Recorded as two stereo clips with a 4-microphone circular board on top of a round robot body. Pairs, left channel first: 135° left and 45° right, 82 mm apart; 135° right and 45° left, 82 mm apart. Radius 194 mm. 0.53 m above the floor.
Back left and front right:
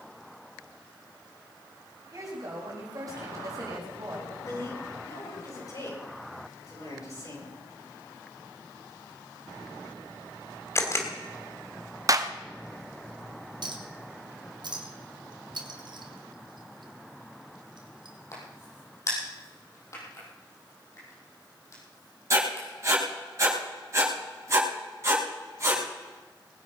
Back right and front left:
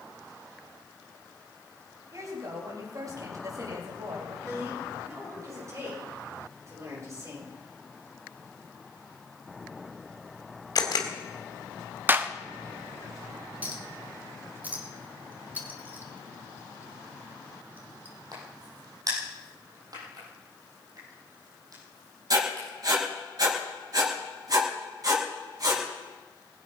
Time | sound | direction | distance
2.1 | a woman speaking | straight ahead | 4.5 m
4.5 | a woman speaking | 95° left | 10 m
10.8 | a camera shutter | 170° right | 2 m
12.1 | a clap | 15° right | 1.2 m
13.6 | a clink | 25° right | 2 m
18.3 | a crack | 85° left | 5 m
22.3 | writing | 10° left | 4.5 m